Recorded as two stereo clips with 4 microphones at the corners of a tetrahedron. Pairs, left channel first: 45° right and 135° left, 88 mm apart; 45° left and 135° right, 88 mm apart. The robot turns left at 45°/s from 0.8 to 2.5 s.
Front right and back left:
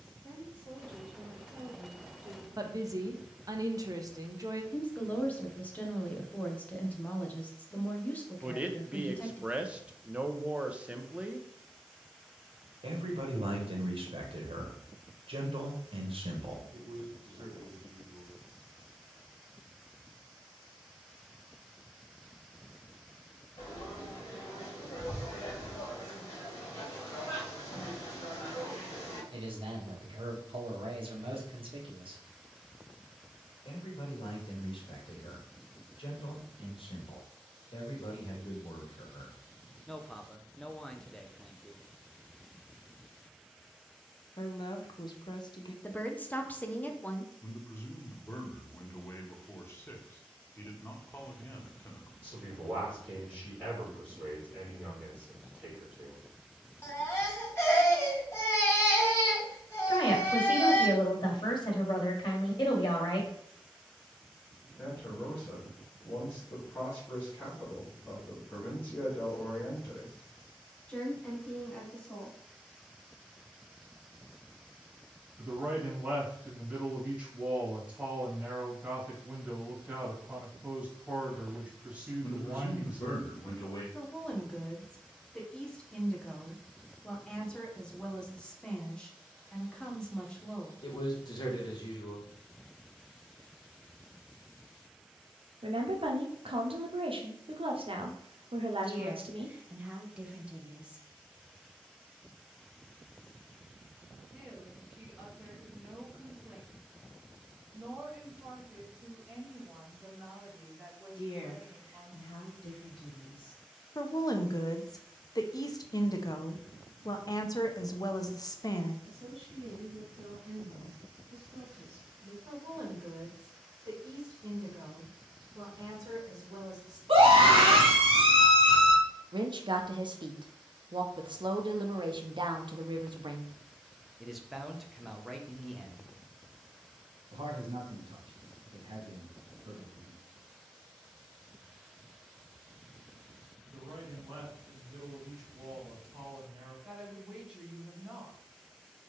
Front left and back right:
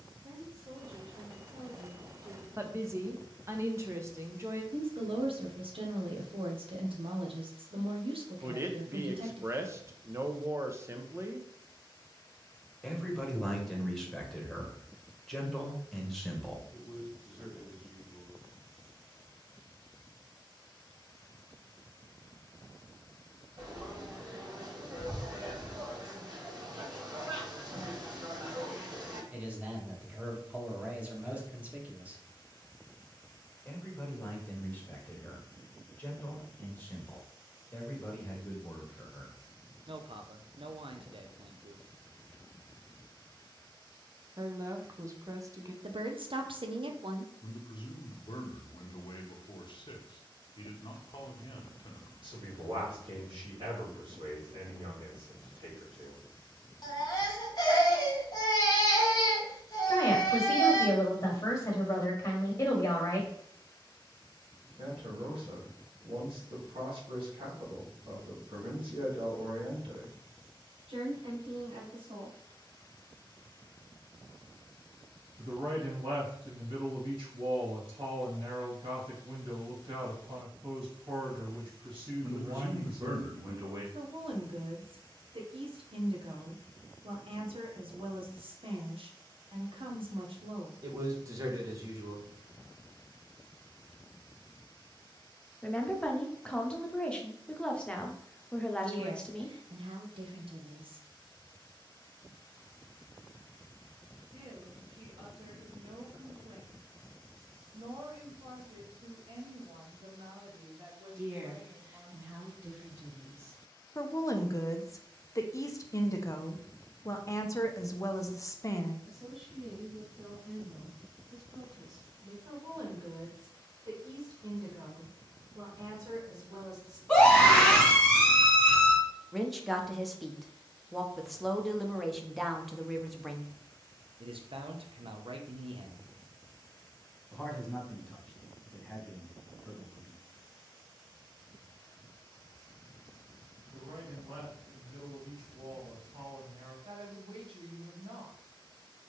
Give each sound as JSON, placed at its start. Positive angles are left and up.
{"t": 0.2, "sound": "a woman speaking", "azimuth_deg": -110, "distance_m": 1.3}
{"t": 2.6, "sound": "a woman speaking", "azimuth_deg": 175, "distance_m": 0.7}
{"t": 4.7, "sound": "a woman speaking", "azimuth_deg": -120, "distance_m": 1.0}
{"t": 8.4, "sound": "a man speaking", "azimuth_deg": -160, "distance_m": 0.6}
{"t": 12.8, "sound": "a man speaking", "azimuth_deg": 130, "distance_m": 1.2}
{"t": 16.7, "sound": "a man speaking", "azimuth_deg": 150, "distance_m": 1.5}
{"t": 23.6, "sound": "frying", "azimuth_deg": -95, "distance_m": 2.5}
{"t": 29.3, "sound": "a man speaking", "azimuth_deg": 150, "distance_m": 1.3}
{"t": 33.6, "sound": "a man speaking", "azimuth_deg": -25, "distance_m": 1.4}
{"t": 39.9, "sound": "a man speaking", "azimuth_deg": -130, "distance_m": 0.6}
{"t": 44.4, "sound": "a woman speaking", "azimuth_deg": -85, "distance_m": 0.8}
{"t": 45.8, "sound": "a woman speaking", "azimuth_deg": -120, "distance_m": 0.7}
{"t": 47.4, "sound": "a man speaking", "azimuth_deg": 15, "distance_m": 1.0}
{"t": 52.2, "sound": "a man speaking", "azimuth_deg": -125, "distance_m": 2.5}
{"t": 56.8, "sound": "a baby crying", "azimuth_deg": 15, "distance_m": 1.2}
{"t": 59.9, "sound": "a woman speaking", "azimuth_deg": -10, "distance_m": 1.4}
{"t": 64.8, "sound": "a man speaking", "azimuth_deg": -120, "distance_m": 2.5}
{"t": 70.9, "sound": "a woman speaking", "azimuth_deg": -125, "distance_m": 1.7}
{"t": 75.4, "sound": "a man speaking", "azimuth_deg": -150, "distance_m": 2.5}
{"t": 82.2, "sound": "a man speaking", "azimuth_deg": -85, "distance_m": 1.3}
{"t": 83.9, "sound": "a woman speaking", "azimuth_deg": -125, "distance_m": 1.1}
{"t": 90.8, "sound": "a man speaking", "azimuth_deg": -80, "distance_m": 1.3}
{"t": 95.6, "sound": "a woman speaking", "azimuth_deg": 125, "distance_m": 0.9}
{"t": 98.8, "sound": "a woman speaking", "azimuth_deg": -150, "distance_m": 1.0}
{"t": 104.3, "sound": "a woman speaking", "azimuth_deg": -145, "distance_m": 1.8}
{"t": 111.2, "sound": "a woman speaking", "azimuth_deg": -75, "distance_m": 2.0}
{"t": 114.0, "sound": "a woman speaking", "azimuth_deg": -5, "distance_m": 0.6}
{"t": 119.0, "sound": "a woman speaking", "azimuth_deg": 140, "distance_m": 2.0}
{"t": 122.5, "sound": "a woman speaking", "azimuth_deg": 180, "distance_m": 1.8}
{"t": 127.1, "sound": "a scream", "azimuth_deg": 130, "distance_m": 1.5}
{"t": 129.3, "sound": "a woman speaking", "azimuth_deg": 135, "distance_m": 0.6}
{"t": 134.2, "sound": "a man speaking", "azimuth_deg": -135, "distance_m": 0.7}
{"t": 137.3, "sound": "a man speaking", "azimuth_deg": 130, "distance_m": 1.4}
{"t": 143.7, "sound": "a man speaking", "azimuth_deg": -175, "distance_m": 2.0}
{"t": 146.8, "sound": "a woman speaking", "azimuth_deg": -145, "distance_m": 1.3}